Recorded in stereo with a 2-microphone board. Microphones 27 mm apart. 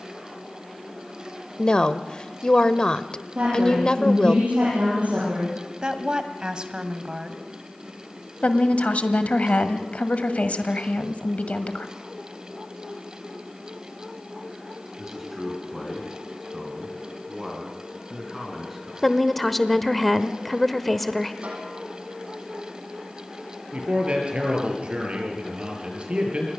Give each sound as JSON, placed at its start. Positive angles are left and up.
{"t": 1.6, "sound": "a woman speaking", "side_deg": 30, "distance_m": 0.9}
{"t": 3.4, "sound": "a woman speaking", "side_deg": -55, "distance_m": 8.5}
{"t": 5.8, "sound": "a woman speaking", "side_deg": -35, "distance_m": 2.0}
{"t": 8.4, "sound": "a woman speaking", "side_deg": 55, "distance_m": 1.6}
{"t": 15.0, "sound": "a man speaking", "side_deg": -10, "distance_m": 4.5}
{"t": 19.0, "sound": "a woman speaking", "side_deg": 5, "distance_m": 0.9}
{"t": 21.4, "sound": "a snare drum", "side_deg": -70, "distance_m": 8.0}
{"t": 23.7, "sound": "a man speaking", "side_deg": -45, "distance_m": 6.0}